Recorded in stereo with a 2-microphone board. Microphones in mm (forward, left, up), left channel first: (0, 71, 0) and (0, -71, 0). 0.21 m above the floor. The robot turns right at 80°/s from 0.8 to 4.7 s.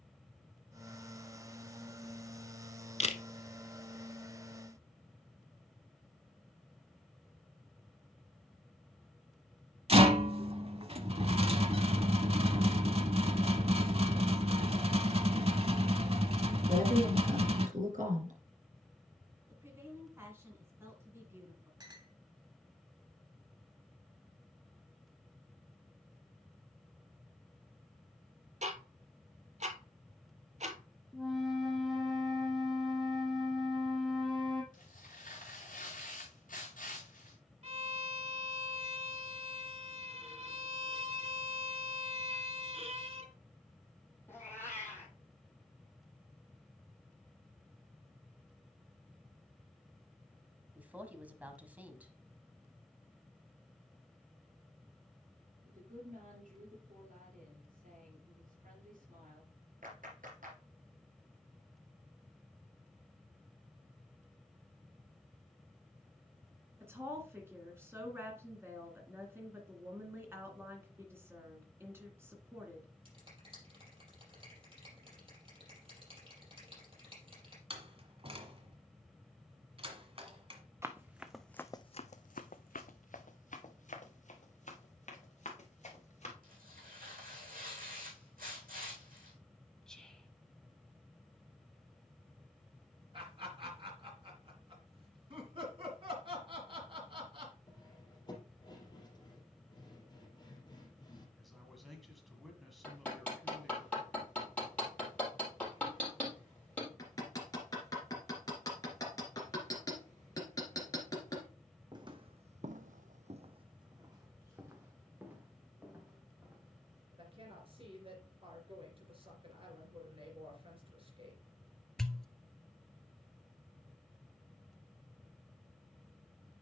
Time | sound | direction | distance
3.0 | a camera shutter | 55° left (ahead or behind) | 0.6 m
9.9 | a rattle | 45° right (ahead or behind) | 0.6 m
16.7 | a woman speaking | 65° right (ahead or behind) | 3 m
19.5 | a woman speaking | 20° right (ahead or behind) | 2.5 m
21.8 | a clink | 30° right (ahead or behind) | 1.0 m
28.6 | ticking | 55° right (ahead or behind) | 0.8 m
31.1 | a flute | centre (ahead or behind) | 1.2 m
34.7 | tearing paper | 65° left (ahead or behind) | 3 m
37.6 | a violin | 50° right (ahead or behind) | 0.9 m
44.3 | a cat meowing | 15° left (ahead or behind) | 2 m
50.8 | a woman speaking | 10° right (ahead or behind) | 1.2 m
55.6 | a woman speaking | 75° right (ahead or behind) | 4 m
59.8 | a clap | 75° right (ahead or behind) | 2.5 m
66.8 | a woman speaking | 15° right (ahead or behind) | 2 m
73.0 | a finger snap | 40° right (ahead or behind) | 5 m
77.7 | a door slam | 40° right (ahead or behind) | 1.5 m
80.8 | running footsteps | 20° right (ahead or behind) | 0.9 m
86.4 | tearing paper | 85° right | 4.5 m
89.9 | whispering | 5° left (ahead or behind) | 1.0 m
93.1 | laughter | 40° right (ahead or behind) | 3 m
97.7 | cutlery clinking | 30° left (ahead or behind) | 3.5 m
101.4 | a man speaking | centre (ahead or behind) | 1.9 m
102.8 | hammering | 10° left (ahead or behind) | 4 m
107.0 | hammering | 25° left (ahead or behind) | 2.5 m
111.9 | footsteps | 30° right (ahead or behind) | 0.9 m
117.1 | a woman speaking | 40° right (ahead or behind) | 3 m
122.0 | a pop | 5° left (ahead or behind) | 0.6 m